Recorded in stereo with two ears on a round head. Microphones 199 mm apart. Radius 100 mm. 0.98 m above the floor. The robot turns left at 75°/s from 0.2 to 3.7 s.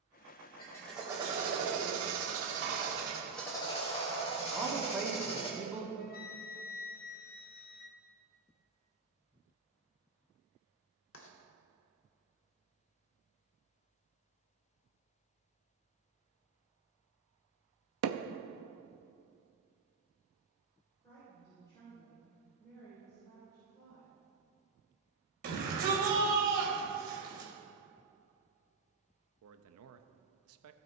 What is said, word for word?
All the praises, people. Frightened and trembling, Mary was about to fly. Come on! Toward the north, a speck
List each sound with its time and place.
0.6 s a drill: 25° left, 1.9 m; by 5.5 s 150° left, 1.9 m
4.5 s a man speaking: 5° right (ahead or behind), 1.8 m
6.0 s a flute: 45° left (ahead or behind), 0.6 m
11.1 s writing: 60° left (ahead or behind), 1.4 m
18.0 s hammering: 75° right (ahead or behind), 0.7 m
21.0 s a woman speaking: 15° left (ahead or behind), 3.5 m
25.4 s a shout: 40° right (ahead or behind), 4 m
29.4 s a man speaking: 75° right (ahead or behind), 0.8 m